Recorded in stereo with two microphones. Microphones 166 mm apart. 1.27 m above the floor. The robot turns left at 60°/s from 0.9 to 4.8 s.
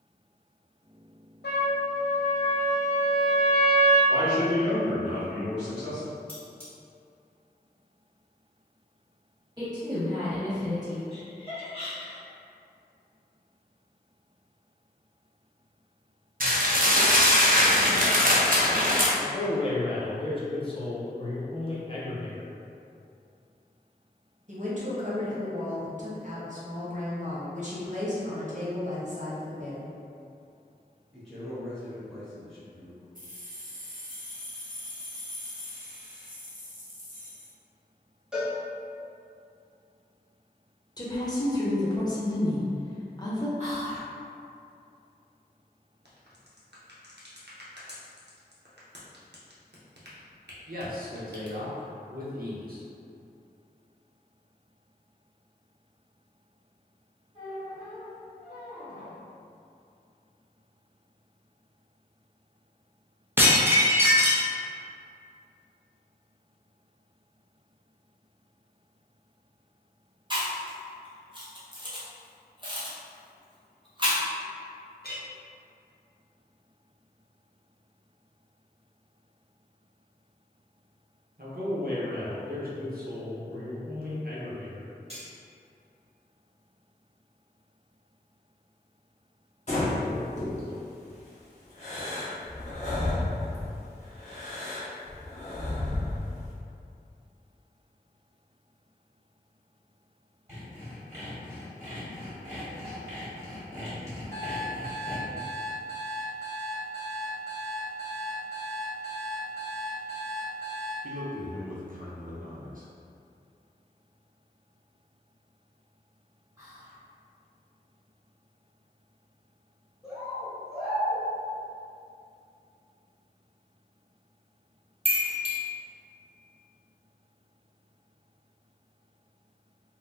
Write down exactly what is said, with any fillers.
Why should we learn how to be more successful? It too had an affinity. Go away, Rattle. There's a good soul, or you're only aggravating her. He went to a cupboard in the wall and took out a small brown bottle, which he placed on a table by the side of the bed. A general resident Bryson should be removed. To passing through the Pont Saint-Denis of the Yes, said Zadok, with ease. Now go away, Rattle. There's a good soul, or you're only aggravating her. He looked at him with kindling eyes.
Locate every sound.
1.4 s a trumpet: 80° left, 0.6 m; by 4.0 s 75° right, 0.6 m
4.1 s a man speaking: 35° left, 1.6 m; by 6.1 s 5° right, 1.6 m
6.3 s cutlery clinking: 10° left (ahead or behind), 1.1 m
9.6 s a woman speaking: 25° right (ahead or behind), 1.5 m
11.1 s laughter: 35° left (ahead or behind), 1.5 m
16.4 s dishes clattering: 55° right (ahead or behind), 0.6 m
19.2 s a man speaking: 30° left (ahead or behind), 0.7 m
24.5 s a woman speaking: 45° right (ahead or behind), 1.0 m
31.1 s a man speaking: centre (ahead or behind), 1.7 m
33.1 s keys jangling: 55° right (ahead or behind), 0.7 m
38.3 s a cowbell: 5° right (ahead or behind), 0.9 m
41.0 s a woman speaking: 20° left (ahead or behind), 0.8 m
43.6 s whispering: 45° right (ahead or behind), 1.2 m
46.0 s a crack: 80° right, 0.7 m
50.7 s a man speaking: 60° right (ahead or behind), 0.7 m
57.3 s a squeak: 45° right (ahead or behind), 1.3 m
63.4 s dishes clattering: 10° right (ahead or behind), 0.5 m
70.3 s chewing: 30° right (ahead or behind), 0.8 m
75.0 s a clink: 65° left (ahead or behind), 0.6 m
81.4 s a man speaking: 60° right (ahead or behind), 0.8 m
85.1 s cutlery clinking: 40° right (ahead or behind), 1.3 m
89.7 s breathing: 45° left (ahead or behind), 1.0 m
100.5 s sawing: 15° right (ahead or behind), 1.6 m
104.3 s an alarm clock: 15° left (ahead or behind), 0.8 m
111.0 s a man speaking: 55° right (ahead or behind), 0.7 m
116.6 s whispering: 15° right (ahead or behind), 1.4 m
120.0 s a bird: 5° right (ahead or behind), 1.4 m
125.0 s a chime: 35° right (ahead or behind), 0.6 m